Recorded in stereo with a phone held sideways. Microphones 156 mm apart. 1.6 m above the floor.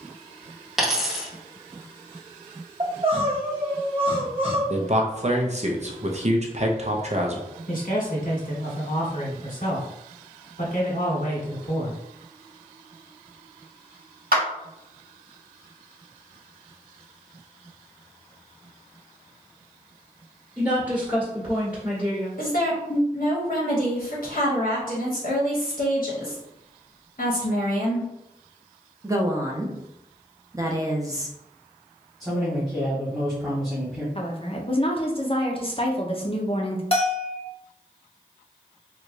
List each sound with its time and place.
0.8 s a dropped coin: centre (ahead or behind), 0.9 m
2.8 s crying: 35° right (ahead or behind), 0.9 m
4.7 s a man speaking: 45° right (ahead or behind), 0.5 m
7.7 s a man speaking: 60° left (ahead or behind), 1.4 m
14.3 s a clap: 70° right (ahead or behind), 1.4 m
20.6 s a woman speaking: 10° right (ahead or behind), 1.3 m
22.4 s a woman speaking: 65° left (ahead or behind), 1.0 m
29.0 s a woman speaking: 20° right (ahead or behind), 0.7 m
32.2 s a man speaking: centre (ahead or behind), 1.3 m
34.1 s a woman speaking: 35° left (ahead or behind), 0.6 m
36.9 s a bell: 35° left (ahead or behind), 0.8 m